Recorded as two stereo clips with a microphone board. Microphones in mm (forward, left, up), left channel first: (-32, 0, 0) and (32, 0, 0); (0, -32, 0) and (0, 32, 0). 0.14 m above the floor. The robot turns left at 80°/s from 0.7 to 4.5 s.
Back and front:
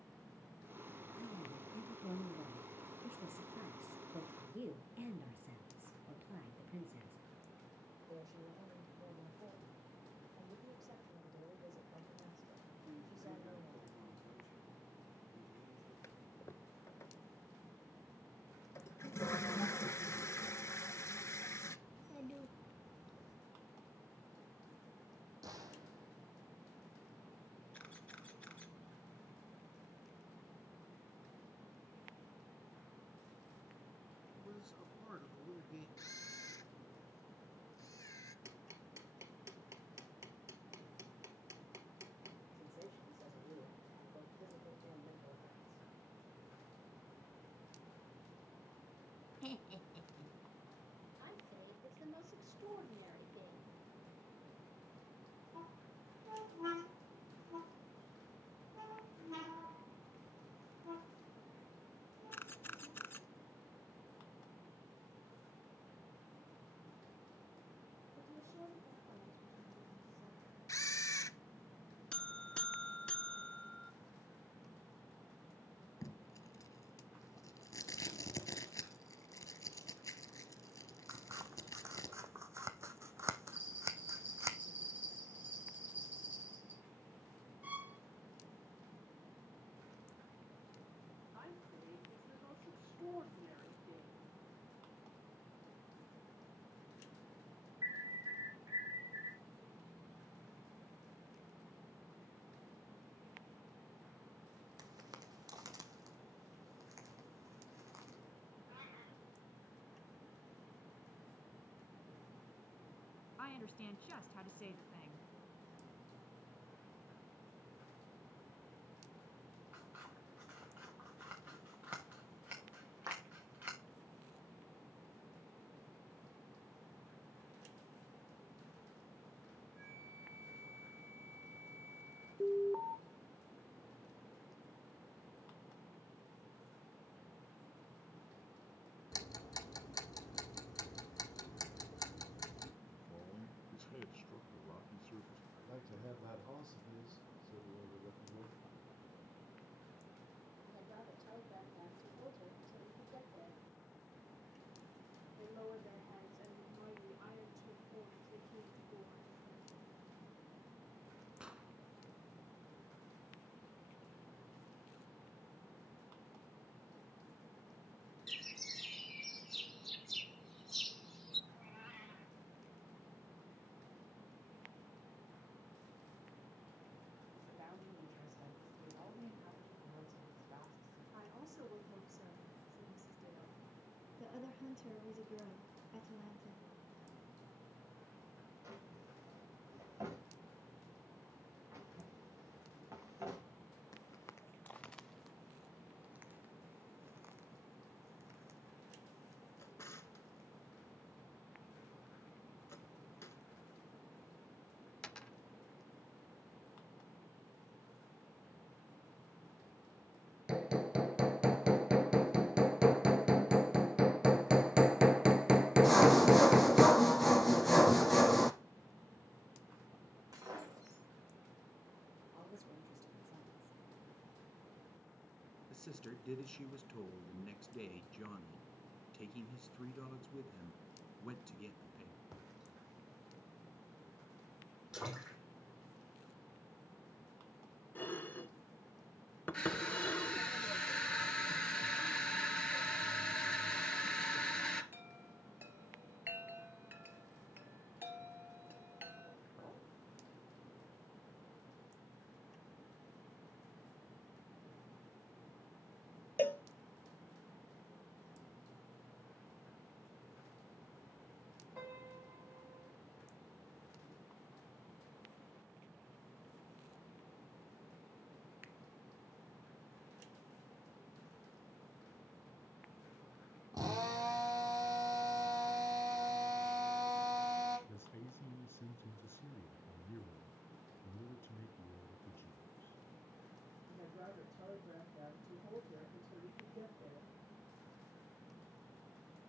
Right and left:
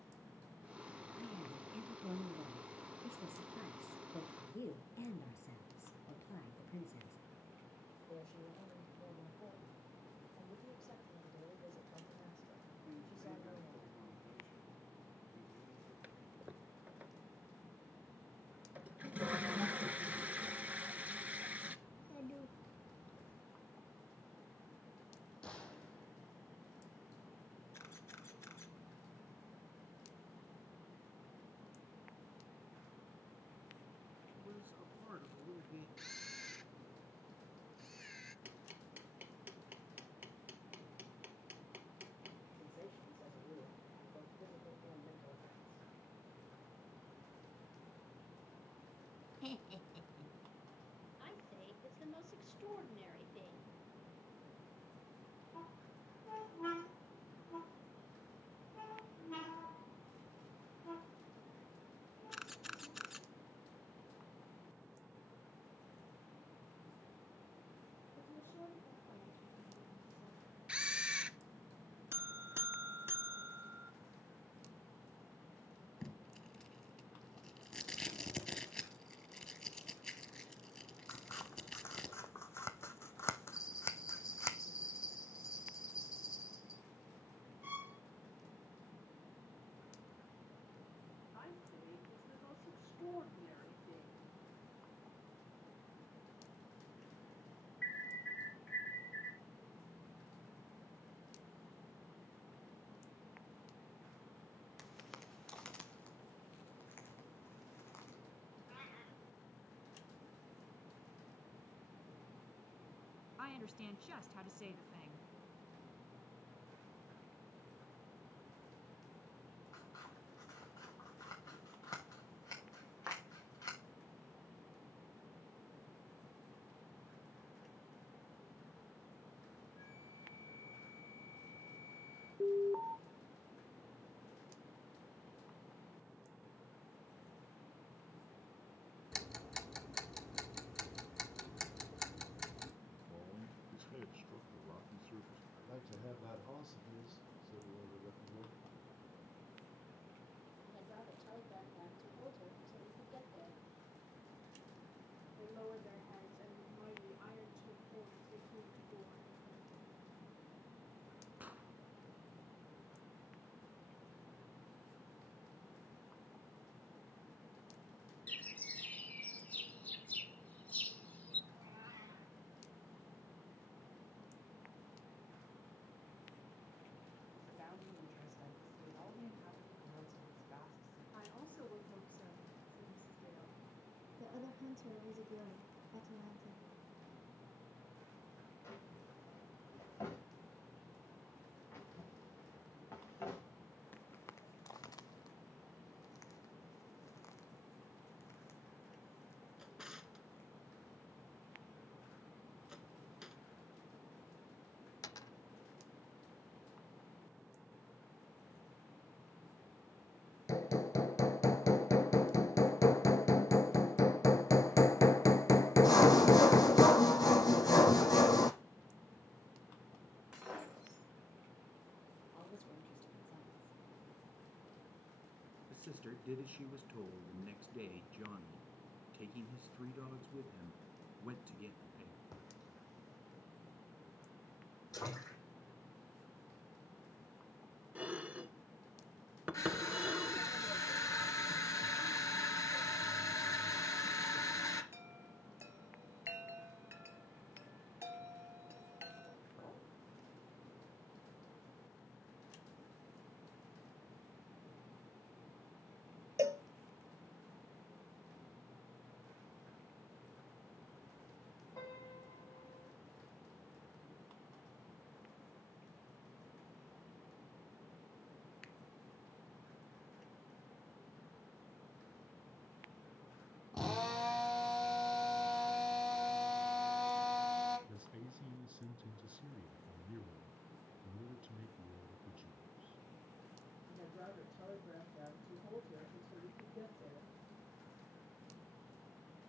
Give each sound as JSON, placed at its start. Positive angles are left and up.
{"t": 1.2, "sound": "a woman speaking", "azimuth_deg": -150, "distance_m": 3.0}
{"t": 8.1, "sound": "a woman speaking", "azimuth_deg": -15, "distance_m": 7.5}
{"t": 12.8, "sound": "a man speaking", "azimuth_deg": -15, "distance_m": 8.5}
{"t": 16.0, "sound": "a toilet flushing", "azimuth_deg": 150, "distance_m": 1.0}
{"t": 21.9, "sound": "a child speaking", "azimuth_deg": -75, "distance_m": 0.7}
{"t": 25.4, "sound": "a gunshot", "azimuth_deg": -15, "distance_m": 2.5}
{"t": 27.7, "sound": "a camera shutter", "azimuth_deg": -115, "distance_m": 2.0}
{"t": 34.3, "sound": "a man speaking", "azimuth_deg": 70, "distance_m": 1.6}
{"t": 36.0, "sound": "a camera shutter", "azimuth_deg": -175, "distance_m": 0.6}
{"t": 38.5, "sound": "ticking", "azimuth_deg": 30, "distance_m": 2.0}
{"t": 42.5, "sound": "a man speaking", "azimuth_deg": -20, "distance_m": 8.5}
{"t": 49.4, "sound": "laughter", "azimuth_deg": -150, "distance_m": 1.1}
{"t": 51.2, "sound": "a woman speaking", "azimuth_deg": -10, "distance_m": 3.0}
{"t": 55.5, "sound": "a squeak", "azimuth_deg": -30, "distance_m": 7.0}
{"t": 62.3, "sound": "a camera shutter", "azimuth_deg": 170, "distance_m": 0.7}
{"t": 68.2, "sound": "a woman speaking", "azimuth_deg": -40, "distance_m": 5.0}
{"t": 70.7, "sound": "a camera shutter", "azimuth_deg": 160, "distance_m": 0.6}
{"t": 72.1, "sound": "a buzzer", "azimuth_deg": 110, "distance_m": 1.0}
{"t": 76.0, "sound": "tape being pulled", "azimuth_deg": -165, "distance_m": 2.5}
{"t": 81.1, "sound": "scissors", "azimuth_deg": -45, "distance_m": 1.4}
{"t": 83.5, "sound": "a bell", "azimuth_deg": -60, "distance_m": 5.5}
{"t": 87.6, "sound": "a violin", "azimuth_deg": 50, "distance_m": 0.8}
{"t": 91.3, "sound": "a woman speaking", "azimuth_deg": -55, "distance_m": 8.5}
{"t": 97.8, "sound": "an alarm", "azimuth_deg": -15, "distance_m": 8.5}
{"t": 104.8, "sound": "footsteps", "azimuth_deg": 0, "distance_m": 3.0}
{"t": 108.7, "sound": "a cat meowing", "azimuth_deg": -10, "distance_m": 7.5}
{"t": 113.4, "sound": "a woman speaking", "azimuth_deg": 150, "distance_m": 1.5}
{"t": 119.7, "sound": "scissors", "azimuth_deg": -60, "distance_m": 7.0}
{"t": 123.1, "sound": "a clap", "azimuth_deg": 15, "distance_m": 6.5}
{"t": 129.8, "sound": "a flute", "azimuth_deg": -90, "distance_m": 5.5}
{"t": 132.4, "sound": "an alarm", "azimuth_deg": 50, "distance_m": 1.1}
{"t": 139.1, "sound": "ticking", "azimuth_deg": -170, "distance_m": 1.7}
{"t": 142.9, "sound": "a man speaking", "azimuth_deg": 125, "distance_m": 1.3}
{"t": 145.5, "sound": "a man speaking", "azimuth_deg": 15, "distance_m": 5.5}
{"t": 150.6, "sound": "a woman speaking", "azimuth_deg": 0, "distance_m": 5.5}
{"t": 155.4, "sound": "a woman speaking", "azimuth_deg": 15, "distance_m": 6.5}
{"t": 161.4, "sound": "an explosion", "azimuth_deg": 55, "distance_m": 0.7}
{"t": 168.3, "sound": "a bird", "azimuth_deg": -100, "distance_m": 0.9}
{"t": 171.5, "sound": "a cat meowing", "azimuth_deg": 70, "distance_m": 3.5}
{"t": 177.3, "sound": "a woman speaking", "azimuth_deg": 5, "distance_m": 9.0}
{"t": 181.1, "sound": "a woman speaking", "azimuth_deg": -25, "distance_m": 6.5}
{"t": 184.2, "sound": "a woman speaking", "azimuth_deg": 80, "distance_m": 3.5}
{"t": 188.6, "sound": "a drawer", "azimuth_deg": -45, "distance_m": 7.5}
{"t": 193.9, "sound": "footsteps", "azimuth_deg": -150, "distance_m": 0.8}
{"t": 199.6, "sound": "a drawer", "azimuth_deg": 165, "distance_m": 1.1}
{"t": 205.0, "sound": "a dropped coin", "azimuth_deg": -105, "distance_m": 0.5}
{"t": 210.5, "sound": "hammering", "azimuth_deg": -75, "distance_m": 0.7}
{"t": 215.8, "sound": "sawing", "azimuth_deg": -95, "distance_m": 1.7}
{"t": 220.3, "sound": "breaking glass", "azimuth_deg": 15, "distance_m": 7.0}
{"t": 222.3, "sound": "a woman speaking", "azimuth_deg": -20, "distance_m": 4.5}
{"t": 225.7, "sound": "a man speaking", "azimuth_deg": 110, "distance_m": 1.6}
{"t": 232.3, "sound": "a splash", "azimuth_deg": -80, "distance_m": 6.0}
{"t": 237.9, "sound": "dishes clattering", "azimuth_deg": 145, "distance_m": 0.9}
{"t": 239.5, "sound": "crushing", "azimuth_deg": -110, "distance_m": 2.5}
{"t": 244.9, "sound": "a chime", "azimuth_deg": 50, "distance_m": 2.0}
{"t": 249.6, "sound": "a clink", "azimuth_deg": -50, "distance_m": 3.5}
{"t": 256.4, "sound": "a cowbell", "azimuth_deg": 120, "distance_m": 0.8}
{"t": 261.8, "sound": "a piano", "azimuth_deg": -65, "distance_m": 8.5}
{"t": 268.6, "sound": "a finger snap", "azimuth_deg": -20, "distance_m": 1.0}
{"t": 273.7, "sound": "a drill", "azimuth_deg": -10, "distance_m": 4.0}
{"t": 277.9, "sound": "a man speaking", "azimuth_deg": 150, "distance_m": 2.0}
{"t": 283.9, "sound": "a woman speaking", "azimuth_deg": 5, "distance_m": 6.0}